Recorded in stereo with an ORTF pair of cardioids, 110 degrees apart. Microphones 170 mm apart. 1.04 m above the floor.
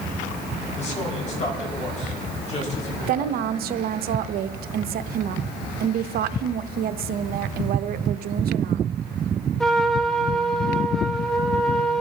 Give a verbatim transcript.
The sword stopped at once, just as it... Then anon Sir Lancelot waked and set him up, and bethought him what he had seen there, and whether it were dreams or not.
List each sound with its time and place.
0.8 s a man speaking: 45° left, 5 m
3.1 s a woman speaking: 65° right, 0.7 m
9.6 s a trumpet: straight ahead, 1.2 m